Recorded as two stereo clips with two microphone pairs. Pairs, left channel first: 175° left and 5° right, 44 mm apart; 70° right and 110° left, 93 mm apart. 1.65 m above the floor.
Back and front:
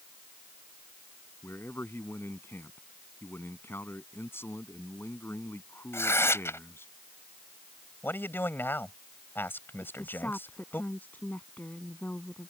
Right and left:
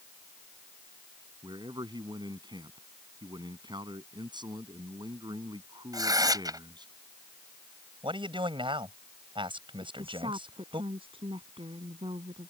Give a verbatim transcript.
Wherever he went in camp, he would encounter insolent and lingeringly cruel stares. "What are you doing now?" asked Mister Jenks. The sap that turns to nectar in the velvet of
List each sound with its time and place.
1.4 s a man speaking: 150° left
5.9 s tearing paper: 160° left
8.0 s a man speaking: 140° left
9.8 s a woman speaking: 125° left